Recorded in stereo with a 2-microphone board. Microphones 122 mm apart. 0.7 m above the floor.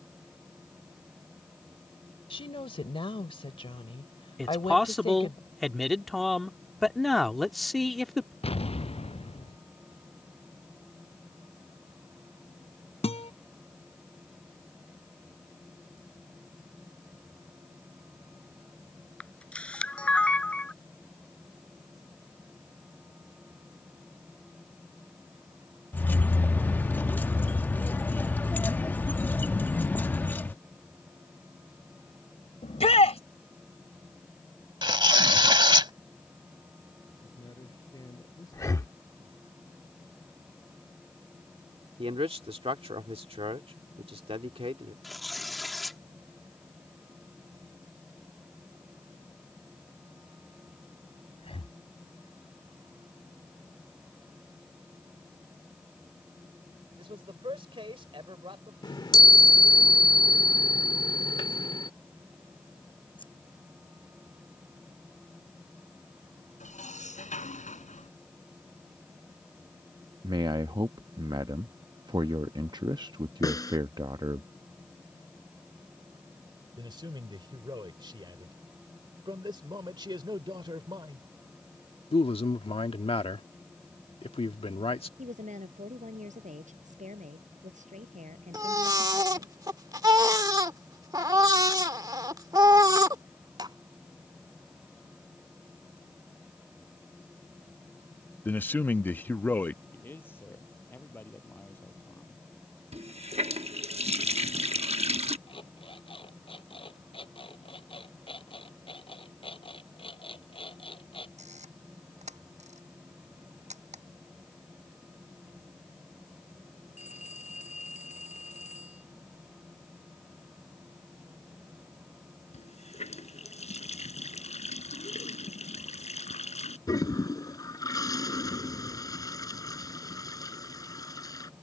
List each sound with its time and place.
2.3 s a woman speaking: 45° left (ahead or behind)
4.4 s a man speaking: centre (ahead or behind)
8.4 s an explosion: 50° left (ahead or behind)
13.0 s a guitar: 55° left (ahead or behind)
19.2 s a camera shutter: 10° left (ahead or behind)
25.9 s keys jangling: 15° left (ahead or behind)
32.6 s a shout: 55° left (ahead or behind)
34.8 s tearing paper: 40° right (ahead or behind)
37.2 s a man speaking: 30° left (ahead or behind)
38.5 s breathing: 25° left (ahead or behind)
42.0 s a man speaking: 50° right (ahead or behind)
45.0 s tearing paper: centre (ahead or behind)
51.4 s breathing: 50° left (ahead or behind)
57.0 s a man speaking: 45° right (ahead or behind)
58.8 s a chime: 35° left (ahead or behind)
63.2 s scissors: 40° left (ahead or behind)
66.6 s dishes clattering: 75° left (ahead or behind)
70.2 s a man speaking: 35° right (ahead or behind)
73.4 s a snare drum: 30° left (ahead or behind)
76.8 s a man speaking: 40° right (ahead or behind)
82.1 s a man speaking: 50° left (ahead or behind)
85.2 s a woman speaking: 80° right
88.5 s a baby crying: 30° right (ahead or behind)
93.6 s dripping: 35° right (ahead or behind)
98.5 s a man speaking: 15° left (ahead or behind)
99.9 s a man speaking: 15° left (ahead or behind)
102.9 s a running tap: 55° right (ahead or behind)
105.5 s an alarm clock: 45° left (ahead or behind)
111.4 s a camera shutter: 70° right (ahead or behind)
117.0 s a phone ringing: 70° left (ahead or behind)
122.5 s a running tap: 60° left (ahead or behind)
126.9 s a toilet flushing: 30° left (ahead or behind)